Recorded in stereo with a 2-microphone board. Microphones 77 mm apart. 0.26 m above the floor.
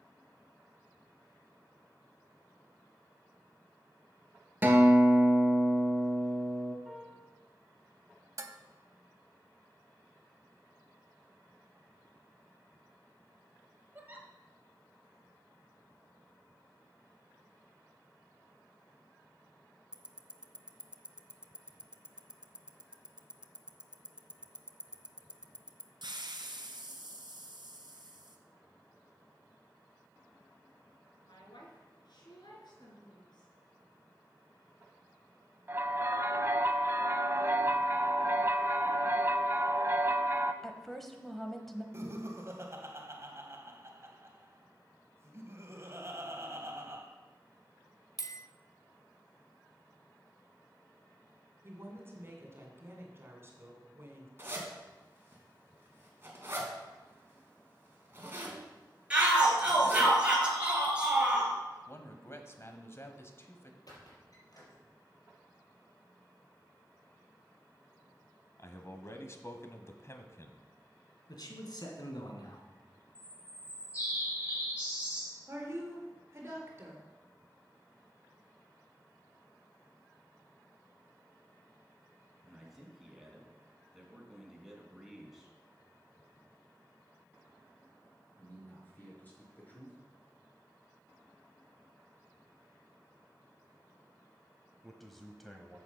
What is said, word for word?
Muhammad did not. He wanted to make a gigantic gyroscope weighing. Ow! Ow! Ow! Ow! Ow! One regrets Mademoiselle is too fit. I have already spoken of the pemmican. But she would set them going now. Are you a doctor? And I think he added that we're going to get a breeze. You need not fear to speak the truth. What does Zhu Tang want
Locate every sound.
4.6 s a guitar: 25° right (ahead or behind), 1.9 m
6.8 s a piano: centre (ahead or behind), 2.0 m
8.4 s dishes clattering: 45° right (ahead or behind), 0.8 m
13.9 s a giggle: 25° right (ahead or behind), 1.6 m
19.9 s ticking: 15° right (ahead or behind), 0.7 m
26.0 s a hiss: 80° right, 1.2 m
31.2 s a woman speaking: 70° left (ahead or behind), 3.5 m
35.7 s a bell: 30° right (ahead or behind), 0.6 m
40.6 s a woman speaking: 5° left (ahead or behind), 1.2 m
41.9 s laughter: 35° right (ahead or behind), 1.8 m
48.2 s a bell: 55° left (ahead or behind), 0.5 m
51.6 s a woman speaking: 35° right (ahead or behind), 2.5 m
54.4 s a zipper: 30° right (ahead or behind), 2.5 m
59.1 s a shout: 15° right (ahead or behind), 4 m
61.9 s a man speaking: 35° left (ahead or behind), 1.3 m
63.9 s a squeak: 55° left (ahead or behind), 4.5 m
68.6 s a man speaking: 40° left (ahead or behind), 1.3 m
71.3 s a man speaking: 65° left (ahead or behind), 2.5 m
73.2 s a bird: 20° right (ahead or behind), 6.5 m
75.5 s a woman speaking: 35° right (ahead or behind), 4 m
82.5 s a man speaking: centre (ahead or behind), 3 m
88.4 s a man speaking: 25° left (ahead or behind), 4.5 m
94.8 s a man speaking: centre (ahead or behind), 1.2 m